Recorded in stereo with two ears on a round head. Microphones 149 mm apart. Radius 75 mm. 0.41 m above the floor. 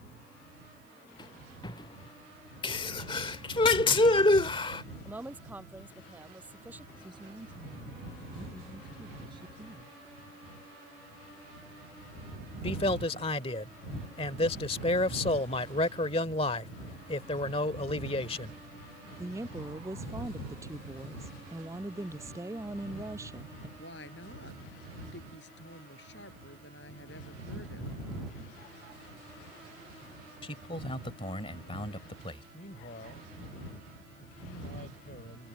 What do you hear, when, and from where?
1.2 s a rattle: 25° left (ahead or behind)
2.6 s a sneeze: 30° left (ahead or behind)
5.0 s a woman speaking: 10° right (ahead or behind)
7.0 s a woman speaking: 30° right (ahead or behind)
12.6 s a man speaking: 35° left (ahead or behind)
19.2 s a woman speaking: 20° right (ahead or behind)
23.8 s a woman speaking: 80° left
30.4 s a man speaking: 35° left (ahead or behind)
32.5 s a man speaking: 55° left (ahead or behind)